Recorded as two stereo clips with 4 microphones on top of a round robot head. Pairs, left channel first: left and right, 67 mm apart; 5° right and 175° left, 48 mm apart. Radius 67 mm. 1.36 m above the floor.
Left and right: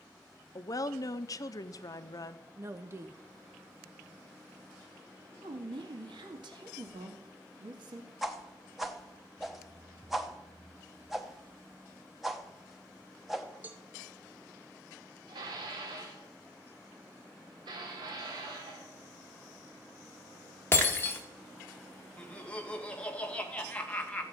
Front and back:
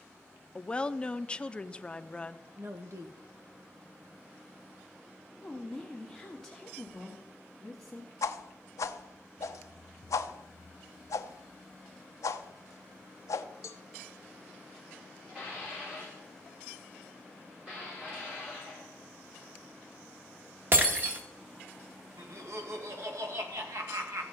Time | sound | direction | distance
0.6 | a woman speaking | 65° left | 0.7 m
2.5 | a woman speaking | 140° right | 1.1 m
5.4 | a woman speaking | 90° right | 1.9 m
8.2 | a whoosh | straight ahead | 0.7 m
13.6 | a cowbell | 20° right | 0.7 m
15.3 | dishes clattering | 110° right | 3 m
20.7 | breaking glass | 140° left | 1.1 m
22.2 | laughter | 160° left | 2 m